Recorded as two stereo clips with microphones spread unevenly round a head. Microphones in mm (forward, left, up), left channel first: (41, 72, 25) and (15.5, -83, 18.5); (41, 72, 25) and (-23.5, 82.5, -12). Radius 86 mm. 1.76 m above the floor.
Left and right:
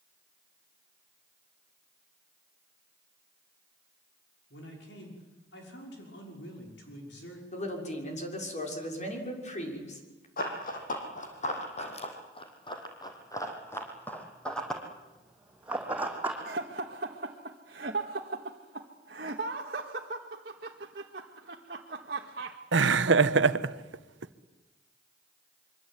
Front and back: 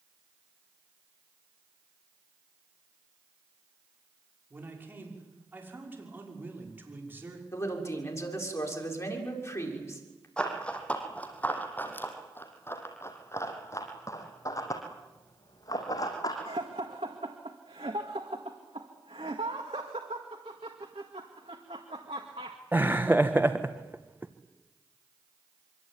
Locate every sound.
4.5 s a man speaking: 110° left, 6 m
7.5 s a woman speaking: 35° left, 6.5 m
10.4 s running footsteps: 55° left, 5 m; by 16.4 s 20° right, 6 m
16.4 s laughter: 140° right, 1.9 m
22.7 s laughter: 100° right, 1.3 m